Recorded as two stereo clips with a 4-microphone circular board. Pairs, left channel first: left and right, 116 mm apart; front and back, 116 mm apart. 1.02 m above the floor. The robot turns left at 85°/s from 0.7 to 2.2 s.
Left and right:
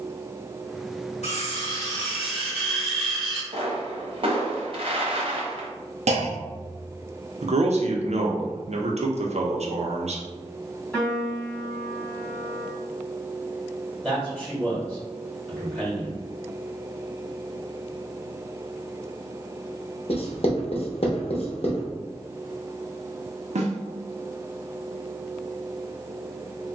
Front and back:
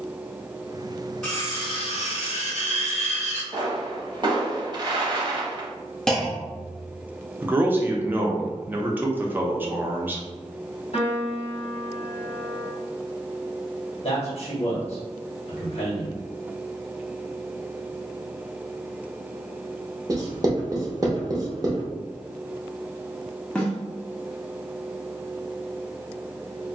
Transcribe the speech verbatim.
The girls he had known never took the fellow's arms. That's what she was, a companion.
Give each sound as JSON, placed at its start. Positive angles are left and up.
{"t": 1.2, "sound": "cutlery clinking", "azimuth_deg": 80, "distance_m": 1.2}
{"t": 3.5, "sound": "a pop", "azimuth_deg": -130, "distance_m": 0.8}
{"t": 6.1, "sound": "a clunk", "azimuth_deg": -85, "distance_m": 0.5}
{"t": 7.4, "sound": "a man speaking", "azimuth_deg": -110, "distance_m": 0.6}
{"t": 10.9, "sound": "a piano", "azimuth_deg": 5, "distance_m": 1.2}
{"t": 14.0, "sound": "a man speaking", "azimuth_deg": -10, "distance_m": 1.2}
{"t": 20.1, "sound": "writing", "azimuth_deg": 120, "distance_m": 0.7}
{"t": 23.6, "sound": "a snare drum", "azimuth_deg": -80, "distance_m": 0.7}